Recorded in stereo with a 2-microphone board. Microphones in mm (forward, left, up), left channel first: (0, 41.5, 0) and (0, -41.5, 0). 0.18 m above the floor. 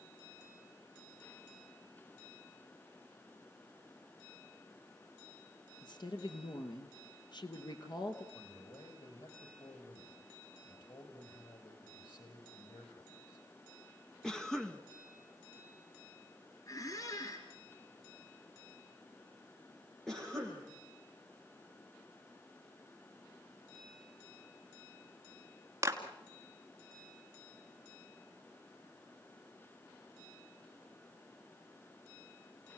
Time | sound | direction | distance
5.8 | a woman speaking | 60° left (ahead or behind) | 3.5 m
8.3 | a man speaking | 65° left (ahead or behind) | 6 m
14.2 | a cough | 5° left (ahead or behind) | 1.7 m
16.7 | a squeak | 45° left (ahead or behind) | 3 m
20.1 | a cough | 5° left (ahead or behind) | 8.5 m
25.8 | a clap | 30° right (ahead or behind) | 2 m